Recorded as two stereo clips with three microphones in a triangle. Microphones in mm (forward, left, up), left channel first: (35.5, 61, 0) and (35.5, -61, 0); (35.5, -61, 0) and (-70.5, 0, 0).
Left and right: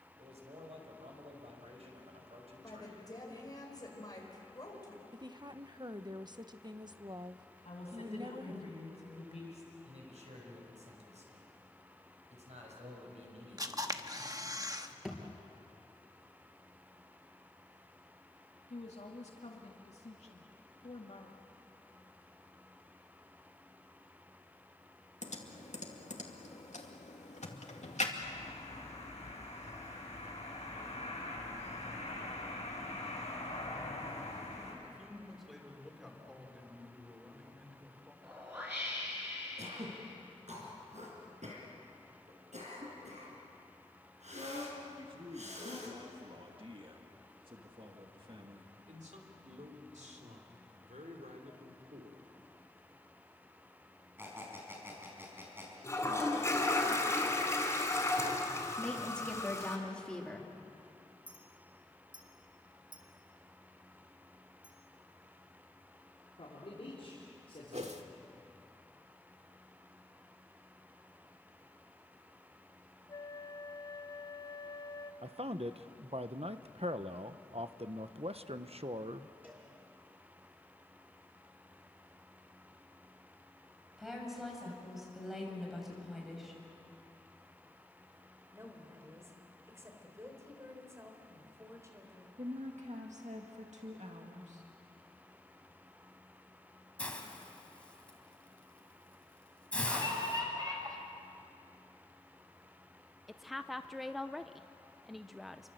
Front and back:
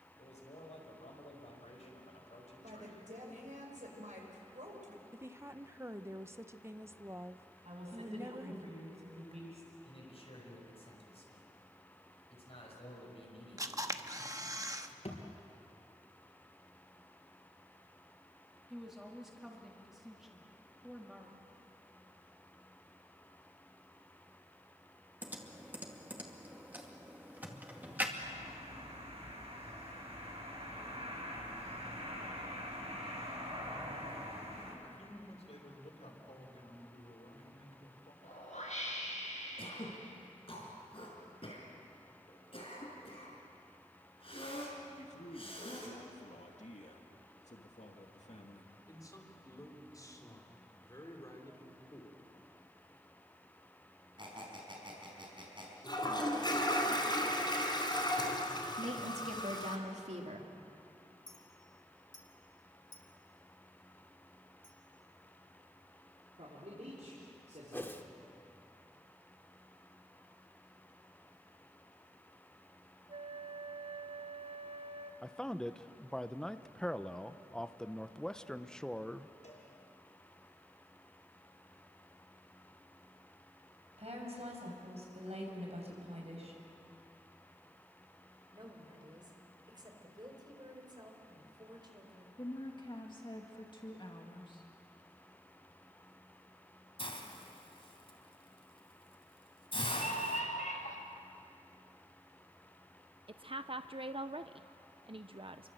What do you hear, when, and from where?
0.2 s a man speaking: 55° right, 5 m
2.6 s a woman speaking: 150° left, 5.5 m
5.1 s a woman speaking: 140° right, 0.9 m
7.7 s a woman speaking: 120° left, 9.5 m
9.8 s a man speaking: 65° right, 5.5 m
13.6 s a camera shutter: 150° right, 1.1 m
15.1 s a thud: 5° right, 4.5 m
18.7 s a woman speaking: 65° left, 1.8 m
25.2 s typing on a keyboard: 75° left, 2.5 m
28.2 s a bird: 115° left, 8 m
34.8 s a man speaking: straight ahead, 4.5 m
38.2 s a whoosh: 20° right, 6.5 m
39.6 s throat clearing: 70° right, 5.5 m
45.0 s a man speaking: 45° right, 2.5 m
48.9 s a man speaking: 90° right, 3.5 m
54.2 s a squeak: 160° right, 5 m
55.8 s a toilet flushing: 20° left, 4 m
58.8 s a woman speaking: 170° left, 3 m
61.3 s a clink: 40° right, 3 m
66.4 s a man speaking: 130° left, 4.5 m
67.7 s a whoosh: 100° right, 1.5 m
73.1 s a flute: 135° left, 0.8 m
75.2 s a man speaking: 115° right, 0.8 m
79.4 s a cowbell: 10° right, 5.5 m
84.0 s a woman speaking: 175° right, 6.5 m
88.5 s a woman speaking: 155° right, 4.5 m
92.4 s a woman speaking: 80° right, 2 m
97.0 s a hiss: 10° left, 3 m
99.9 s a scream: 35° right, 6 m
103.3 s a woman speaking: straight behind, 0.5 m